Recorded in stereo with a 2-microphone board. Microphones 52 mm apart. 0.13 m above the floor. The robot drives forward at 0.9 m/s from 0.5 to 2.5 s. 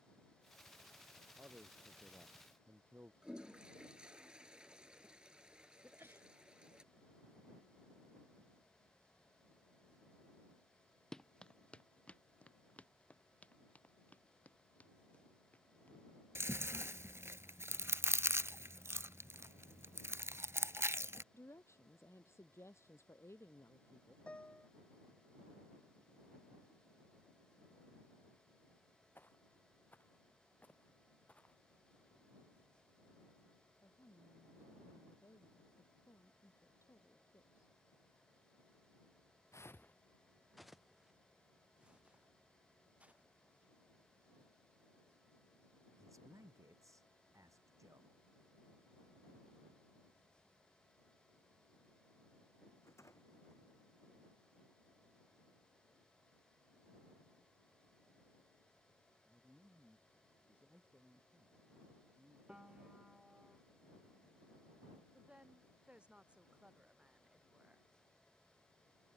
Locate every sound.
1.4 s a man speaking: 45° right (ahead or behind); by 3.1 s 40° right (ahead or behind)
3.2 s a toilet flushing: 15° right (ahead or behind)
5.8 s a sneeze: 45° right (ahead or behind)
11.1 s running footsteps: 10° left (ahead or behind); by 16.0 s 30° left (ahead or behind)
16.4 s chewing: 55° right (ahead or behind)
21.3 s a woman speaking: 55° left (ahead or behind)
24.3 s a piano: 20° left (ahead or behind)
29.1 s footsteps: 35° left (ahead or behind); by 31.6 s 25° left (ahead or behind)
33.8 s a woman speaking: 75° left (ahead or behind)
39.5 s footsteps: 65° left (ahead or behind); by 43.7 s 25° right (ahead or behind)
46.0 s a man speaking: 75° right (ahead or behind)
52.8 s a rattle: 65° left (ahead or behind)
59.2 s a man speaking: 25° right (ahead or behind)
62.5 s a piano: 15° right (ahead or behind)
65.1 s a woman speaking: 20° right (ahead or behind)